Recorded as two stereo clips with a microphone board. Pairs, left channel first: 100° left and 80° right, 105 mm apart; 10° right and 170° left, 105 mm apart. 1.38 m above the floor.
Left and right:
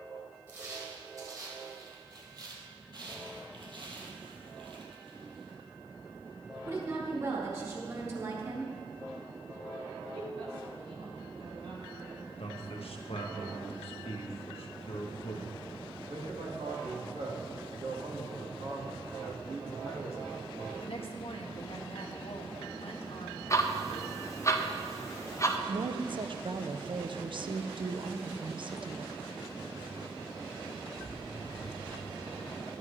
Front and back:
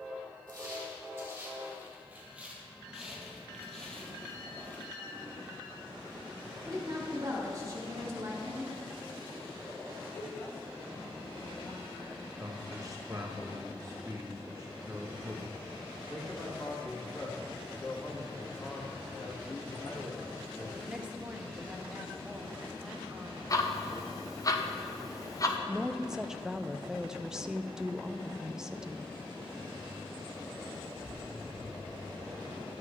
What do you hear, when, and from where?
0.5 s footsteps: 140° right, 3 m; by 5.6 s 65° right, 2.5 m
6.7 s a woman speaking: 135° right, 3.5 m
10.0 s a woman speaking: 75° right, 4 m
12.4 s a man speaking: 115° left, 1.2 m
16.1 s a man speaking: 65° right, 2 m
20.8 s a woman speaking: 90° left, 0.9 m
23.5 s ticking: 40° left, 0.6 m
25.7 s a woman speaking: 105° right, 0.5 m
31.0 s footsteps: 25° right, 3.5 m; by 32.2 s 20° right, 5 m